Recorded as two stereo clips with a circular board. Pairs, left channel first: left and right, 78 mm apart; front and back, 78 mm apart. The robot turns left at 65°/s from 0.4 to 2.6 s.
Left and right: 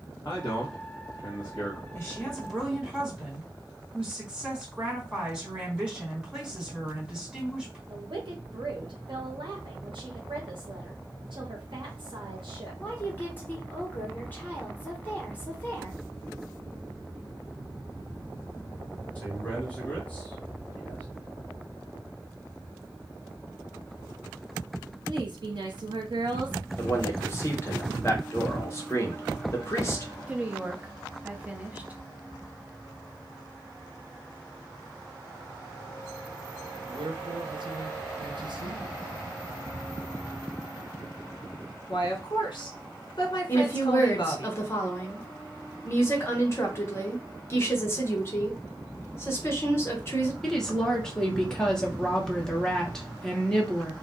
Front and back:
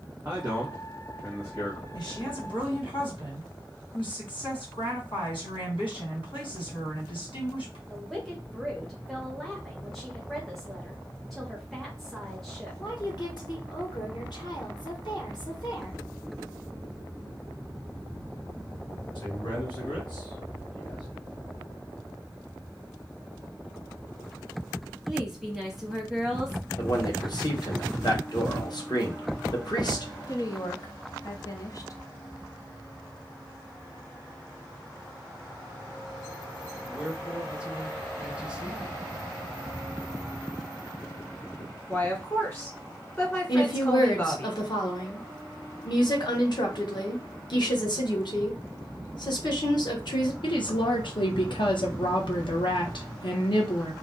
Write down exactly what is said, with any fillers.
I don't. And the Scarecrow. She has a brilliant husband whose success gratifies her ambition and places her in a distinguished... The wicked brute fell laughing when she had read this letter, till her fat sides shook. Why do you give to the ogre your child? So fair, so fair. Same brand of cigarettes? Yes. Please be nice to her, girls. But when they perceived him at the back door, all screamed, "The priest!" To New York. I finished. Why, of course. But my friends In a few words of the following. Music uninterruptedly, Guiche's assiduity, suspicions of treason. It is largely because of Robber the Rat and Nibbler.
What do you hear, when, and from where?
0.2 s a man speaking: 135° left, 1.0 m; by 1.8 s 40° left, 1.0 m
1.9 s a woman speaking: 35° left, 1.7 m; by 7.8 s 10° right, 1.7 m
7.9 s a woman speaking: 90° right, 0.8 m
12.8 s a woman speaking: 25° left, 1.2 m
19.1 s a man speaking: 15° left, 1.5 m
25.1 s a woman speaking: 95° right, 1.0 m
26.8 s a man speaking: 35° left, 0.9 m
30.3 s a woman speaking: 25° right, 0.6 m
36.7 s a man speaking: 105° right, 0.8 m
41.9 s a woman speaking: 60° left, 1.3 m
43.5 s a woman speaking: 30° left, 1.0 m
50.4 s a woman speaking: 5° left, 0.7 m